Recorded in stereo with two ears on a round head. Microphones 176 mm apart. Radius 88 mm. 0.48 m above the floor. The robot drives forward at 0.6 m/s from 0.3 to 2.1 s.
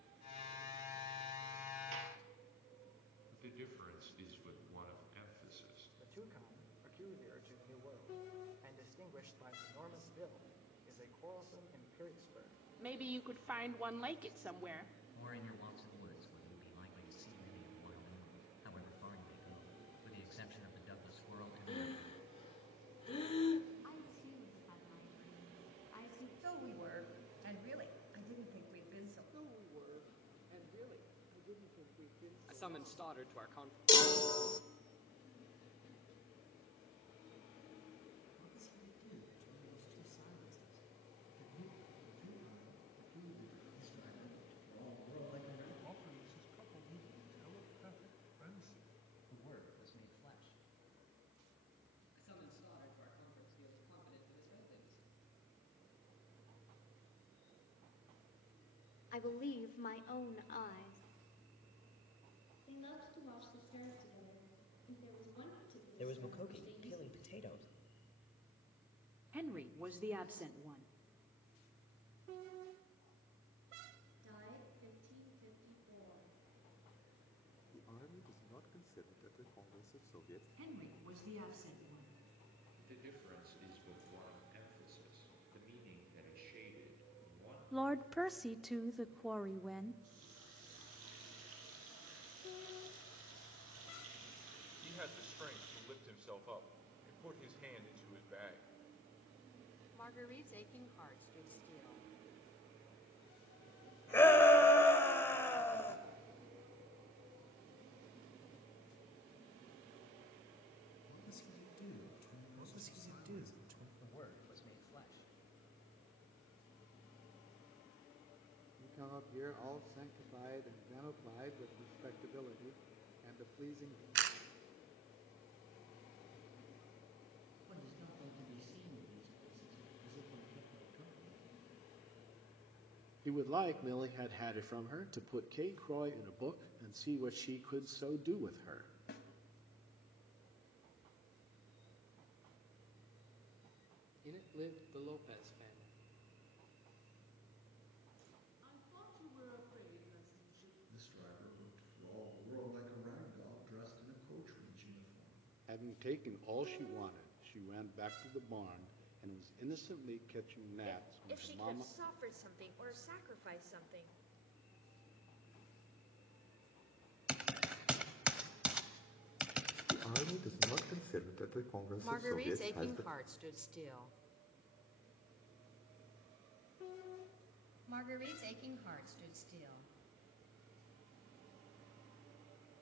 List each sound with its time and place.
1.9 s a gunshot: 80° right, 2.5 m; by 2.2 s 75° right (ahead or behind), 2.5 m
3.3 s a man speaking: 55° right (ahead or behind), 3.5 m
6.0 s a man speaking: 10° right (ahead or behind), 1.9 m
12.8 s a woman speaking: 10° right (ahead or behind), 0.9 m
15.2 s a man speaking: 65° left (ahead or behind), 3.5 m
21.7 s breathing: 30° left (ahead or behind), 0.8 m
23.8 s a woman speaking: 15° left (ahead or behind), 5 m
26.4 s a woman speaking: 65° right (ahead or behind), 3 m
29.3 s a woman speaking: 30° right (ahead or behind), 1.3 m
32.5 s a man speaking: centre (ahead or behind), 0.9 m
33.9 s a chime: 20° left (ahead or behind), 0.8 m
38.4 s a man speaking: 40° left (ahead or behind), 5 m
42.0 s a man speaking: 70° right (ahead or behind), 3.5 m
43.7 s a man speaking: 40° left (ahead or behind), 7.5 m
45.8 s a man speaking: 5° right (ahead or behind), 2 m
49.3 s a man speaking: 25° left (ahead or behind), 3 m
52.1 s a man speaking: 65° left (ahead or behind), 6.5 m
59.1 s a woman speaking: 45° left (ahead or behind), 1.3 m
62.7 s a woman speaking: 30° left (ahead or behind), 7.5 m
66.0 s a man speaking: 35° left (ahead or behind), 2.5 m
69.3 s a woman speaking: 10° right (ahead or behind), 1.2 m
74.2 s a woman speaking: 70° right (ahead or behind), 7 m
77.7 s a man speaking: 15° left (ahead or behind), 1.1 m
80.6 s a woman speaking: 75° right (ahead or behind), 4.5 m
82.8 s a man speaking: 50° right (ahead or behind), 7.5 m
87.7 s a woman speaking: centre (ahead or behind), 0.7 m
90.0 s a running tap: 85° right, 8.5 m
94.8 s a man speaking: 5° right (ahead or behind), 2 m
99.9 s a woman speaking: 10° left (ahead or behind), 1.1 m
104.1 s a shout: 10° left (ahead or behind), 2.5 m
111.1 s a man speaking: 50° left (ahead or behind), 4.5 m
112.6 s a man speaking: 45° right (ahead or behind), 1.6 m
114.0 s a man speaking: 20° left (ahead or behind), 3 m
118.8 s a man speaking: 15° right (ahead or behind), 0.9 m
124.2 s a camera shutter: 60° right (ahead or behind), 1.0 m
127.7 s a man speaking: 35° right (ahead or behind), 7 m
133.2 s a man speaking: 20° right (ahead or behind), 0.9 m
139.1 s a snare drum: 55° left (ahead or behind), 2 m
144.2 s a man speaking: 30° right (ahead or behind), 1.3 m
148.6 s a woman speaking: 20° right (ahead or behind), 6 m
150.9 s a man speaking: 85° right, 7 m
155.7 s a man speaking: 40° right (ahead or behind), 0.9 m
160.8 s a woman speaking: 55° right (ahead or behind), 1.4 m
167.3 s typing on a keyboard: 5° right (ahead or behind), 1.2 m
169.9 s a man speaking: 10° left (ahead or behind), 1.6 m
172.0 s a woman speaking: 5° right (ahead or behind), 1.1 m
177.9 s a woman speaking: 50° right (ahead or behind), 2 m